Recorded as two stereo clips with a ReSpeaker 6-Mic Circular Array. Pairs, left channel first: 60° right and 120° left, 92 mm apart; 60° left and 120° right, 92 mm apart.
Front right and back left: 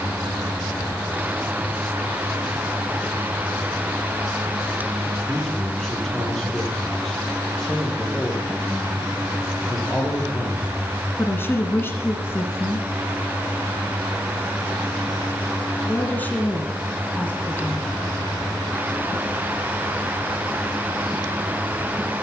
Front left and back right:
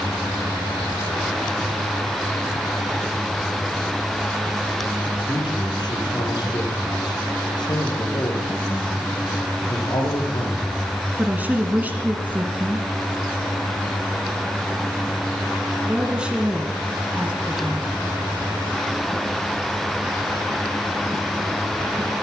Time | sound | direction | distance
5.3 | a man speaking | 25° left | 4.5 m
11.2 | a woman speaking | 75° right | 1.2 m
15.8 | a woman speaking | 65° right | 1.3 m